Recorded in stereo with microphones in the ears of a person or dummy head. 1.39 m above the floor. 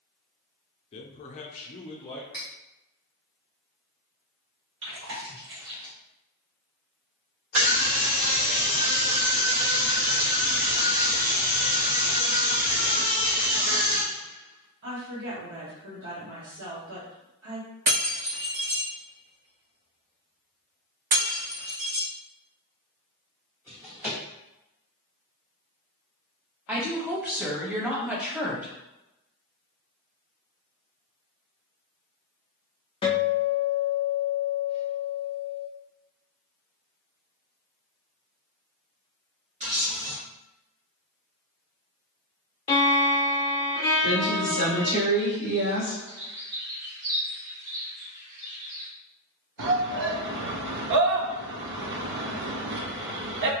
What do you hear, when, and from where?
0.9 s a man speaking: 35° left (ahead or behind), 0.5 m; by 2.2 s 20° left (ahead or behind), 0.6 m
2.3 s cutlery clinking: centre (ahead or behind), 1.1 m
4.8 s chewing: 55° right (ahead or behind), 1.3 m
7.5 s a scream: 65° right (ahead or behind), 1.8 m
14.8 s a woman speaking: 70° right (ahead or behind), 0.9 m
17.9 s breaking glass: 40° right (ahead or behind), 1.0 m
23.7 s a drawer: 5° right (ahead or behind), 1.1 m
26.7 s a woman speaking: 10° right (ahead or behind), 0.6 m
33.0 s a guitar: 30° left (ahead or behind), 0.7 m
39.6 s a camera shutter: 20° right (ahead or behind), 0.9 m
42.7 s a violin: 25° left (ahead or behind), 0.7 m
44.0 s a woman speaking: 65° right (ahead or behind), 1.9 m
46.1 s a bird: 80° right, 1.7 m
49.6 s a shout: 65° right (ahead or behind), 0.8 m